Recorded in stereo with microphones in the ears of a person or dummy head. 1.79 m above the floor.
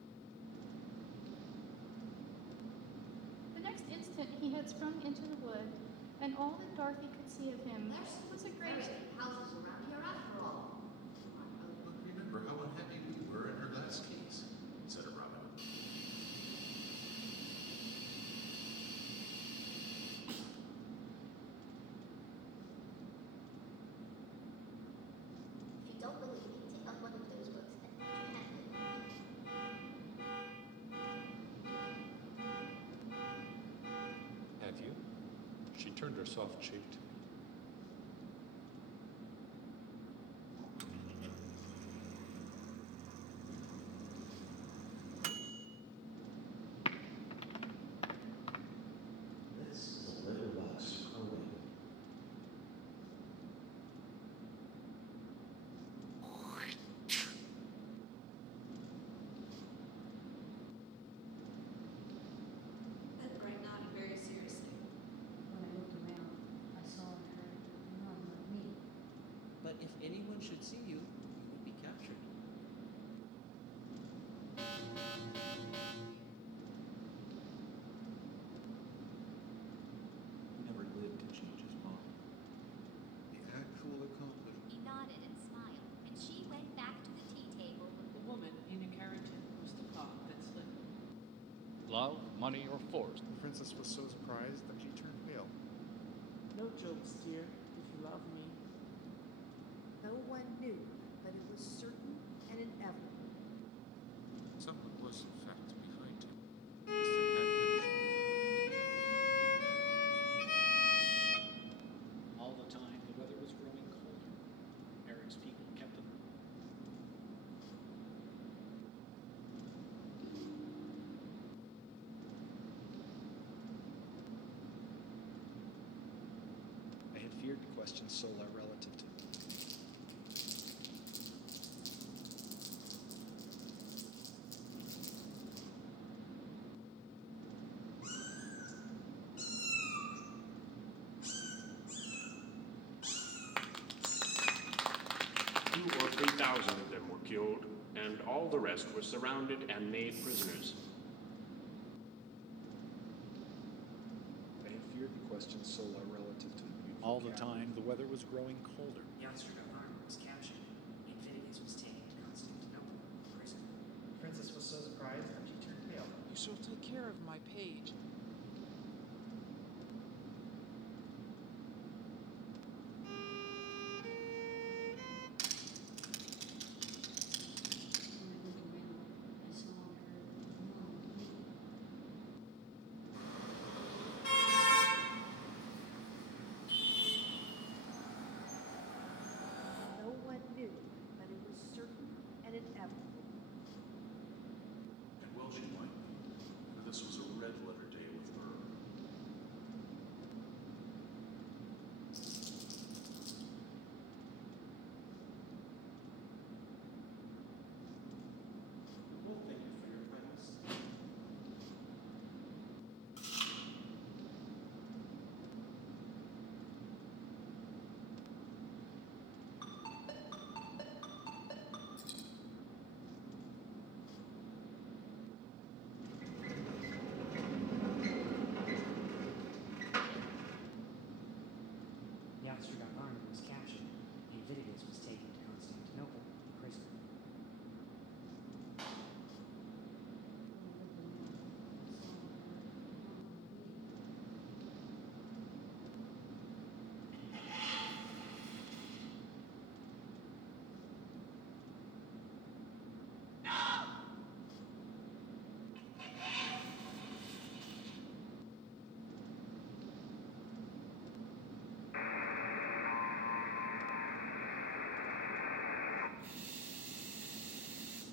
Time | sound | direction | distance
3.5 | a woman speaking | 35° right (ahead or behind) | 2.5 m
7.9 | a woman speaking | 85° left | 4 m
11.8 | a man speaking | 80° left | 5.5 m
15.6 | a hiss | 70° left (ahead or behind) | 6 m
20.3 | a snare drum | 5° right (ahead or behind) | 7 m
25.8 | a woman speaking | 20° left (ahead or behind) | 6.5 m
28.0 | an alarm | 60° left (ahead or behind) | 6.5 m
34.6 | a man speaking | 65° right (ahead or behind) | 1.7 m
40.6 | a microwave | 40° right (ahead or behind) | 0.6 m
46.9 | typing on a keyboard | 30° left (ahead or behind) | 0.6 m
49.5 | a man speaking | 30° left (ahead or behind) | 5.5 m
56.2 | throat clearing | centre (ahead or behind) | 0.7 m
63.2 | a woman speaking | 90° left | 5.5 m
65.5 | a woman speaking | 10° left (ahead or behind) | 8 m
69.6 | a woman speaking | 45° left (ahead or behind) | 1.5 m
74.6 | an alarm | 10° left (ahead or behind) | 4.5 m
80.6 | a man speaking | 45° right (ahead or behind) | 2.5 m
83.3 | a man speaking | 45° left (ahead or behind) | 1.2 m
84.7 | a woman speaking | 65° right (ahead or behind) | 1.5 m
88.1 | a woman speaking | 15° left (ahead or behind) | 3.5 m
91.9 | a man speaking | 30° right (ahead or behind) | 0.6 m
93.3 | a man speaking | 35° left (ahead or behind) | 0.6 m
96.5 | a woman speaking | 25° left (ahead or behind) | 1.2 m
100.0 | a woman speaking | 50° left (ahead or behind) | 1.0 m
104.6 | a man speaking | 75° left (ahead or behind) | 0.7 m
106.9 | a violin | 55° left (ahead or behind) | 0.9 m
112.4 | a man speaking | 5° left (ahead or behind) | 3.5 m
120.2 | a ringtone | 45° left (ahead or behind) | 5 m
127.1 | a man speaking | 55° left (ahead or behind) | 0.8 m
129.2 | crumpling | 20° left (ahead or behind) | 1.6 m
138.0 | a cat meowing | 50° left (ahead or behind) | 3 m
143.6 | a clap | 5° left (ahead or behind) | 0.8 m
145.7 | a man speaking | 10° left (ahead or behind) | 2.5 m
150.1 | a whoosh | 25° right (ahead or behind) | 1.3 m
154.6 | a man speaking | 20° right (ahead or behind) | 2.5 m
157.0 | a man speaking | 45° right (ahead or behind) | 0.5 m
159.2 | a man speaking | 75° left (ahead or behind) | 4.5 m
164.1 | a man speaking | 15° left (ahead or behind) | 6.5 m
166.3 | a woman speaking | 20° right (ahead or behind) | 0.8 m
173.0 | a violin | 90° right | 0.6 m
175.4 | crushing | 40° right (ahead or behind) | 1.9 m
178.2 | a woman speaking | 50° left (ahead or behind) | 10 m
183.1 | a car horn | 60° left (ahead or behind) | 4.5 m
190.0 | a woman speaking | 10° right (ahead or behind) | 3 m
195.2 | a man speaking | 25° left (ahead or behind) | 3 m
202.1 | crumpling | 80° left | 3 m
209.1 | a man speaking | 70° left (ahead or behind) | 3 m
210.6 | a whoosh | 10° left (ahead or behind) | 1.6 m
213.2 | chewing | 35° left (ahead or behind) | 2.5 m
219.6 | a ringtone | 20° left (ahead or behind) | 5.5 m
222.0 | a dropped coin | 60° left (ahead or behind) | 3.5 m
226.0 | a sliding door | 20° right (ahead or behind) | 2.5 m
232.4 | a man speaking | 25° left (ahead or behind) | 1.4 m
238.8 | an explosion | centre (ahead or behind) | 5.5 m
240.5 | a woman speaking | 40° left (ahead or behind) | 3 m
247.1 | a bird | 10° left (ahead or behind) | 7.5 m
253.4 | a scream | 5° right (ahead or behind) | 4 m
255.8 | a bird | 5° left (ahead or behind) | 5.5 m
261.9 | a buzzer | 55° left (ahead or behind) | 1.1 m
266.2 | a running tap | 5° right (ahead or behind) | 8.5 m